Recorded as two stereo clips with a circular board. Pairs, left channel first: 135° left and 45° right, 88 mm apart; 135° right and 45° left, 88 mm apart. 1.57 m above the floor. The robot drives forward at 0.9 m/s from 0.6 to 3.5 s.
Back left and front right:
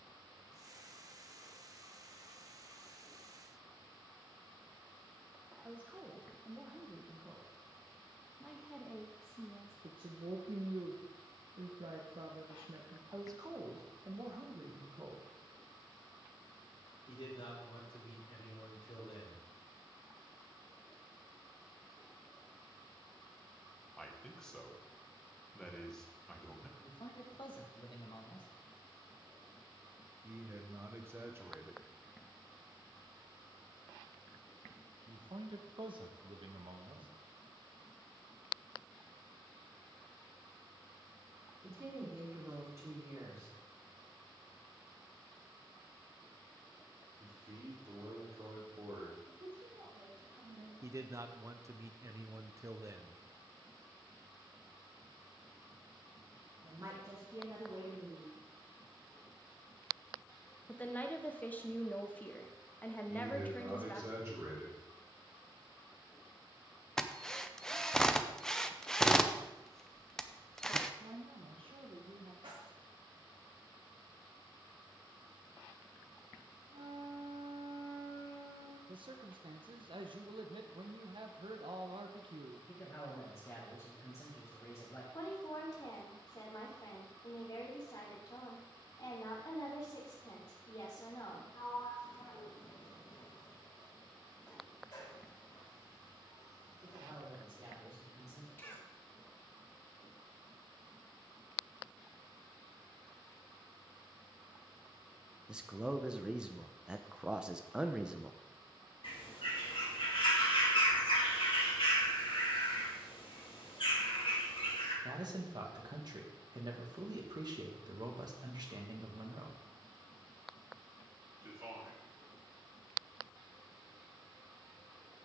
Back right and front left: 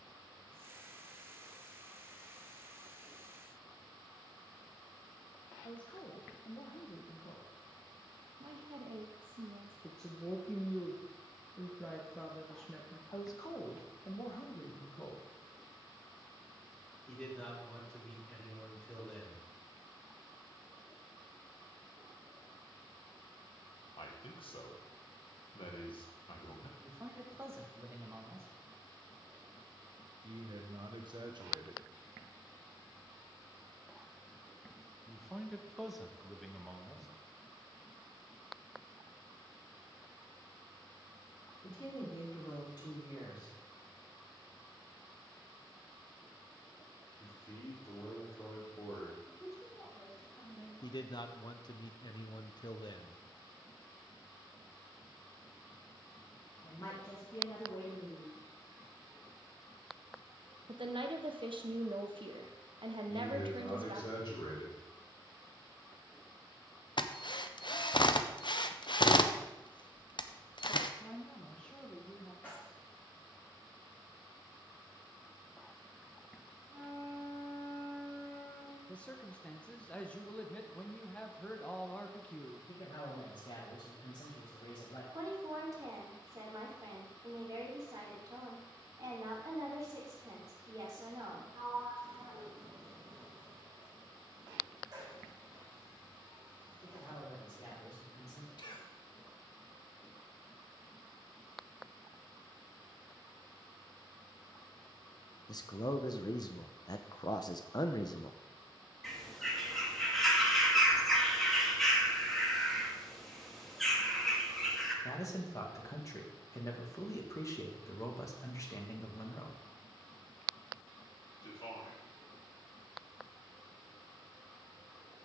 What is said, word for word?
I was cold and more hungry than cold. My head aches, yes. It's walking you, replied Father the Schmecker. I was cold and more hungry than cold. He did not want to meet anyone till then. I think so. That is, I don't know. You find it pleasant living among us? He had not exaggerated. You find it pleasant living among us? Between the interval of two years. His teeth were from it forward. He did not want to meet anyone till then. It might just be another way to leave. But the Knight of the Fish knew no fear, and had never he turned his back. Exaggerated. Why, Mamma, surely you have... The circumstances, as you will admit when you have heard all, are peculiar. Think of how it went with Scabbers who consented to raise a black... Twenty-four and ten, said my friend, in a very decided tone. And not another sixpence, yes or no? Think of how it went with Scabbers who consented... This globe is reasonable. That cross is unreasonable. Madison thought the country had never fully appreciated the robust understanding of Monroe. Define.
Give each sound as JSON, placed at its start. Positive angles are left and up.
{"t": 5.6, "sound": "a woman speaking", "azimuth_deg": -115, "distance_m": 1.2}
{"t": 8.4, "sound": "a woman speaking", "azimuth_deg": 45, "distance_m": 1.0}
{"t": 9.8, "sound": "a woman speaking", "azimuth_deg": -55, "distance_m": 1.2}
{"t": 13.1, "sound": "a woman speaking", "azimuth_deg": -90, "distance_m": 1.7}
{"t": 17.1, "sound": "a man speaking", "azimuth_deg": 140, "distance_m": 5.0}
{"t": 24.0, "sound": "a man speaking", "azimuth_deg": -145, "distance_m": 1.8}
{"t": 26.8, "sound": "a man speaking", "azimuth_deg": 105, "distance_m": 1.8}
{"t": 30.2, "sound": "a man speaking", "azimuth_deg": 15, "distance_m": 1.4}
{"t": 35.1, "sound": "a man speaking", "azimuth_deg": -45, "distance_m": 1.3}
{"t": 41.6, "sound": "a woman speaking", "azimuth_deg": -105, "distance_m": 4.0}
{"t": 47.2, "sound": "a man speaking", "azimuth_deg": -90, "distance_m": 3.5}
{"t": 49.3, "sound": "a woman speaking", "azimuth_deg": -50, "distance_m": 5.5}
{"t": 50.8, "sound": "a man speaking", "azimuth_deg": -100, "distance_m": 0.9}
{"t": 56.6, "sound": "a woman speaking", "azimuth_deg": -95, "distance_m": 2.0}
{"t": 60.7, "sound": "a woman speaking", "azimuth_deg": 65, "distance_m": 1.2}
{"t": 63.1, "sound": "a man speaking", "azimuth_deg": -100, "distance_m": 4.5}
{"t": 67.0, "sound": "a drill", "azimuth_deg": -145, "distance_m": 0.6}
{"t": 71.0, "sound": "a woman speaking", "azimuth_deg": -55, "distance_m": 1.8}
{"t": 72.4, "sound": "keys jangling", "azimuth_deg": -70, "distance_m": 5.5}
{"t": 76.7, "sound": "a flute", "azimuth_deg": -60, "distance_m": 5.0}
{"t": 78.9, "sound": "a man speaking", "azimuth_deg": -60, "distance_m": 1.0}
{"t": 82.7, "sound": "a man speaking", "azimuth_deg": -170, "distance_m": 2.0}
{"t": 85.1, "sound": "a woman speaking", "azimuth_deg": 95, "distance_m": 5.0}
{"t": 91.5, "sound": "a sliding door", "azimuth_deg": 95, "distance_m": 6.0}
{"t": 96.8, "sound": "a man speaking", "azimuth_deg": -90, "distance_m": 6.0}
{"t": 98.6, "sound": "a cough", "azimuth_deg": -160, "distance_m": 1.9}
{"t": 105.5, "sound": "a man speaking", "azimuth_deg": -125, "distance_m": 0.7}
{"t": 109.0, "sound": "a bird", "azimuth_deg": 140, "distance_m": 2.0}
{"t": 115.0, "sound": "a man speaking", "azimuth_deg": -85, "distance_m": 1.7}
{"t": 121.4, "sound": "a man speaking", "azimuth_deg": -105, "distance_m": 4.0}